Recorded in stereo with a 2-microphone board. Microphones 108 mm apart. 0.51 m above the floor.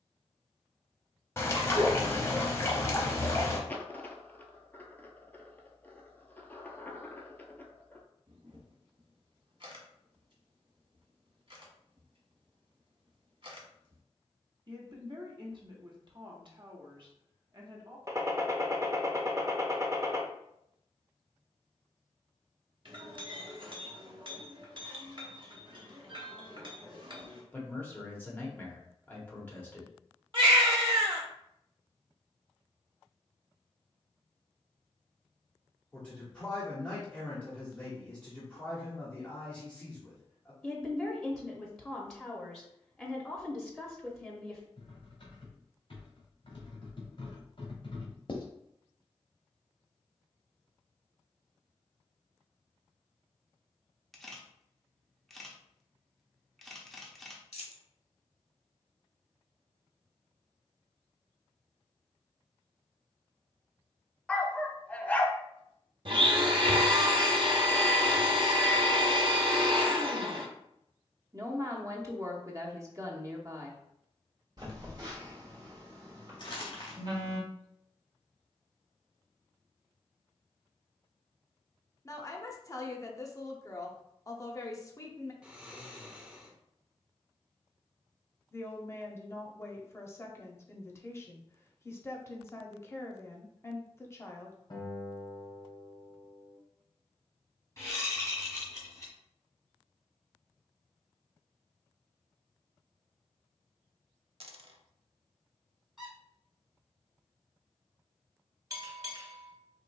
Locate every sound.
1.4 s a bird: 25° left (ahead or behind), 0.9 m
3.7 s a dropped coin: 15° left (ahead or behind), 0.6 m
8.3 s a camera shutter: 55° right (ahead or behind), 1.0 m
14.7 s a woman speaking: 45° right (ahead or behind), 1.2 m
18.1 s a gunshot: 30° right (ahead or behind), 0.6 m
22.9 s a clink: 50° right (ahead or behind), 1.0 m
27.5 s a man speaking: 20° left (ahead or behind), 1.1 m
30.3 s a baby crying: 45° right (ahead or behind), 1.1 m
35.9 s a man speaking: 15° left (ahead or behind), 1.4 m
40.6 s a woman speaking: 5° left (ahead or behind), 0.7 m
44.8 s cutlery clinking: 50° left (ahead or behind), 1.6 m
48.3 s writing: 45° left (ahead or behind), 0.8 m
54.1 s a camera shutter: centre (ahead or behind), 0.7 m
57.5 s a dropped coin: 70° left (ahead or behind), 1.0 m
64.3 s a dog barking: 10° left (ahead or behind), 0.5 m
66.0 s a blender: 50° right (ahead or behind), 0.7 m
71.3 s a woman speaking: 30° right (ahead or behind), 0.8 m
74.6 s a phone buzzing: 40° right (ahead or behind), 1.2 m
76.4 s crumpling: 45° left (ahead or behind), 1.9 m
82.0 s a woman speaking: 30° left (ahead or behind), 0.7 m
85.4 s snoring: 10° right (ahead or behind), 0.6 m
88.5 s a woman speaking: 25° left (ahead or behind), 0.7 m
94.7 s a guitar: 45° left (ahead or behind), 2 m
97.8 s a whoosh: 30° left (ahead or behind), 1.5 m
104.4 s a dropped coin: 65° right (ahead or behind), 0.6 m
106.0 s a squeak: centre (ahead or behind), 2 m
108.7 s a bell: 35° right (ahead or behind), 1.4 m